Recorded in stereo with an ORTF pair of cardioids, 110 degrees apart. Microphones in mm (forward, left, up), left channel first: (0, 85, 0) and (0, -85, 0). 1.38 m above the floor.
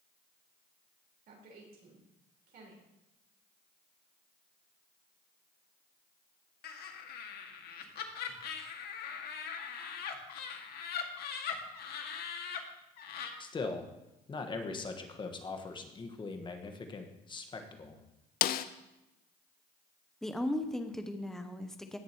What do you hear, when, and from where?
1.3 s a woman speaking: 65° right, 4.5 m
6.6 s laughter: 65° left, 2 m
13.4 s a man speaking: 30° left, 1.5 m
18.4 s a snare drum: 65° left, 0.5 m
20.2 s a woman speaking: straight ahead, 0.8 m